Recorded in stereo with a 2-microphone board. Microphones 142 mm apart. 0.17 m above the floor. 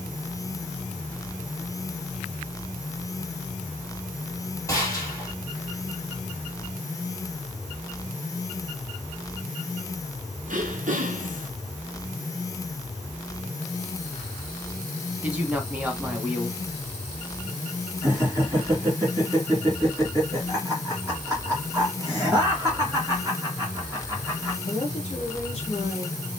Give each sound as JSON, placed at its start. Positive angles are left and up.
{"t": 4.7, "sound": "a gunshot", "side_deg": 20, "distance_m": 1.9}
{"t": 10.5, "sound": "throat clearing", "side_deg": -65, "distance_m": 1.2}
{"t": 15.2, "sound": "a man speaking", "side_deg": -10, "distance_m": 1.2}
{"t": 18.0, "sound": "laughter", "side_deg": -20, "distance_m": 1.8}
{"t": 24.7, "sound": "a woman speaking", "side_deg": 45, "distance_m": 2.5}